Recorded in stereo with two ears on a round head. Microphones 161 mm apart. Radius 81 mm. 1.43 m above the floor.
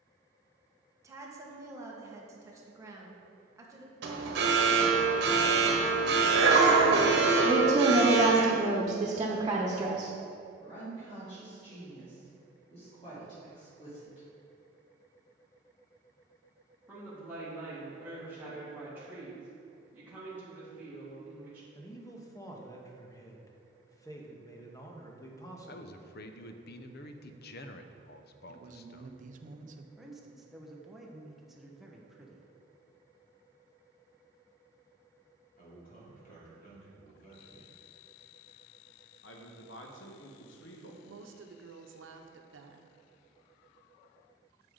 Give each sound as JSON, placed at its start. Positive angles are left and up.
{"t": 1.0, "sound": "a woman speaking", "side_deg": -15, "distance_m": 1.5}
{"t": 4.0, "sound": "an alarm", "side_deg": -65, "distance_m": 1.3}
{"t": 7.5, "sound": "a woman speaking", "side_deg": -25, "distance_m": 0.8}
{"t": 10.6, "sound": "a woman speaking", "side_deg": 35, "distance_m": 3.0}
{"t": 16.9, "sound": "a woman speaking", "side_deg": -10, "distance_m": 2.5}
{"t": 21.8, "sound": "a man speaking", "side_deg": 20, "distance_m": 1.2}
{"t": 25.7, "sound": "a man speaking", "side_deg": 60, "distance_m": 0.6}
{"t": 28.5, "sound": "a man speaking", "side_deg": -45, "distance_m": 0.7}
{"t": 30.0, "sound": "a man speaking", "side_deg": 0, "distance_m": 1.2}
{"t": 35.6, "sound": "a man speaking", "side_deg": 50, "distance_m": 3.0}
{"t": 39.2, "sound": "a man speaking", "side_deg": 80, "distance_m": 1.2}
{"t": 41.0, "sound": "a woman speaking", "side_deg": -75, "distance_m": 0.8}